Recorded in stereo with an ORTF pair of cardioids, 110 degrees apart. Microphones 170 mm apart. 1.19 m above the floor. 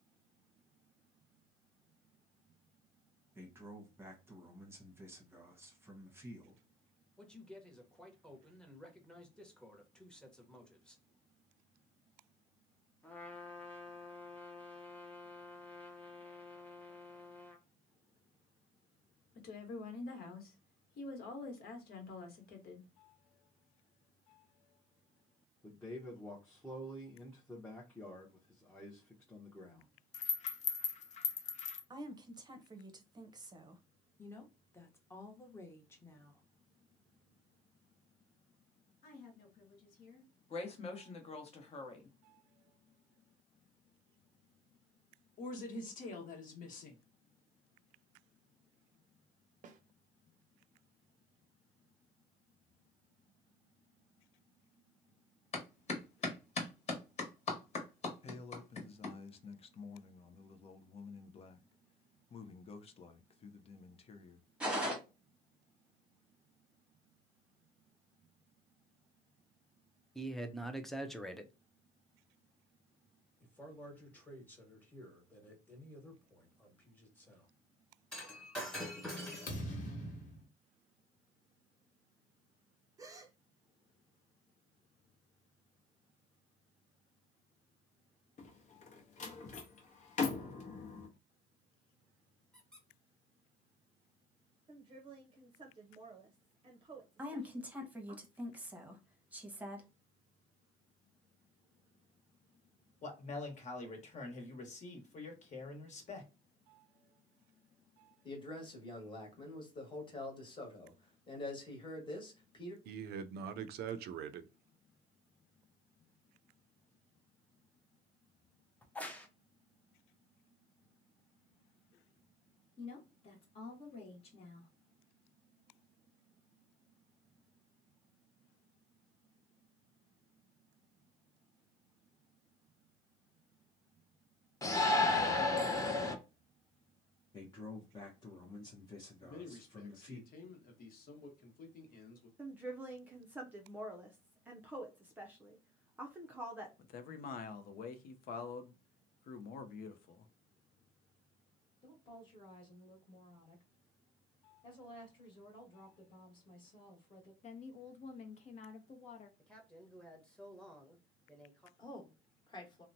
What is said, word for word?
They drove back the Romans and Visigoths from the field. What you get is a quite open and recognized discord of two sets of motives. But to everyone in the house, he was always as gentle as a kitten. But David walked slowly into the backyard with his eyes fixed on the ground. I am content for you to think so. You know, that's all the rage now. I have no privileges here. Grace motioned the girls to hurry. Or is it his tail that is missing? Hale opened his eyes next morning on the little old woman in black, moving ghost-like through the dim interior. He had not exaggerated. A far larger trade centered here than at any other point on Puget Sound. Some dribbling, consumptive moralists and poets. I am content for you to think so, she said. What melancholy return have you received for your care and respect? The address of young Lackman was the Hotel de Soto, and as he heard this, Peter... He had not exaggerated. You know, that's all the rage now. They drove back the Romans and Visigoths Many respects, from the field. The attainment of these somewhat conflicting ends with some dribbling, consumptive moralists, and poets especially, often call that... With every mile, the way he followed grew more beautiful. Don't bulge your eyes and look moronic. As a last resort, I'll drop the bombs myself, rather... Then the old woman came out of the water. The captain, who had so long been a... Co- oh, cried Flora.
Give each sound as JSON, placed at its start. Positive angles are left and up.
{"t": 3.4, "sound": "a man speaking", "azimuth_deg": -15, "distance_m": 1.0}
{"t": 7.2, "sound": "a man speaking", "azimuth_deg": 5, "distance_m": 1.0}
{"t": 13.0, "sound": "a trumpet", "azimuth_deg": 10, "distance_m": 0.6}
{"t": 19.4, "sound": "a woman speaking", "azimuth_deg": 60, "distance_m": 1.2}
{"t": 25.6, "sound": "a man speaking", "azimuth_deg": 10, "distance_m": 0.8}
{"t": 30.1, "sound": "a rattle", "azimuth_deg": 45, "distance_m": 0.6}
{"t": 31.9, "sound": "a woman speaking", "azimuth_deg": -25, "distance_m": 0.8}
{"t": 34.2, "sound": "a woman speaking", "azimuth_deg": 15, "distance_m": 0.9}
{"t": 39.0, "sound": "a woman speaking", "azimuth_deg": 70, "distance_m": 1.7}
{"t": 40.5, "sound": "a woman speaking", "azimuth_deg": 35, "distance_m": 1.0}
{"t": 45.4, "sound": "a woman speaking", "azimuth_deg": 55, "distance_m": 1.2}
{"t": 49.6, "sound": "a snare drum", "azimuth_deg": -50, "distance_m": 0.5}
{"t": 55.5, "sound": "a clap", "azimuth_deg": 40, "distance_m": 1.3}
{"t": 58.2, "sound": "a man speaking", "azimuth_deg": 35, "distance_m": 0.6}
{"t": 64.6, "sound": "a gunshot", "azimuth_deg": -5, "distance_m": 1.1}
{"t": 70.2, "sound": "a man speaking", "azimuth_deg": 0, "distance_m": 0.5}
{"t": 73.4, "sound": "a man speaking", "azimuth_deg": 10, "distance_m": 1.3}
{"t": 78.1, "sound": "breaking glass", "azimuth_deg": 5, "distance_m": 1.6}
{"t": 79.5, "sound": "a thud", "azimuth_deg": 55, "distance_m": 1.4}
{"t": 83.0, "sound": "a gasp", "azimuth_deg": -20, "distance_m": 0.6}
{"t": 88.4, "sound": "a door slam", "azimuth_deg": 45, "distance_m": 0.9}
{"t": 92.5, "sound": "a squeak", "azimuth_deg": 5, "distance_m": 1.0}
{"t": 94.7, "sound": "a woman speaking", "azimuth_deg": -30, "distance_m": 0.7}
{"t": 97.2, "sound": "a woman speaking", "azimuth_deg": -10, "distance_m": 1.0}
{"t": 103.0, "sound": "a man speaking", "azimuth_deg": 45, "distance_m": 1.2}
{"t": 108.2, "sound": "a man speaking", "azimuth_deg": 30, "distance_m": 1.3}
{"t": 112.8, "sound": "a man speaking", "azimuth_deg": -70, "distance_m": 0.5}
{"t": 118.8, "sound": "a crack", "azimuth_deg": 10, "distance_m": 0.6}
{"t": 122.8, "sound": "a woman speaking", "azimuth_deg": 35, "distance_m": 1.1}
{"t": 134.6, "sound": "a shout", "azimuth_deg": 20, "distance_m": 0.9}
{"t": 137.3, "sound": "a man speaking", "azimuth_deg": 25, "distance_m": 0.7}
{"t": 139.2, "sound": "a man speaking", "azimuth_deg": 60, "distance_m": 1.1}
{"t": 142.4, "sound": "a woman speaking", "azimuth_deg": -10, "distance_m": 0.6}
{"t": 146.8, "sound": "a man speaking", "azimuth_deg": 60, "distance_m": 0.6}
{"t": 151.8, "sound": "a woman speaking", "azimuth_deg": 25, "distance_m": 1.3}
{"t": 157.4, "sound": "a woman speaking", "azimuth_deg": 40, "distance_m": 0.8}
{"t": 159.4, "sound": "a man speaking", "azimuth_deg": 5, "distance_m": 1.0}
{"t": 161.8, "sound": "a woman speaking", "azimuth_deg": 25, "distance_m": 1.2}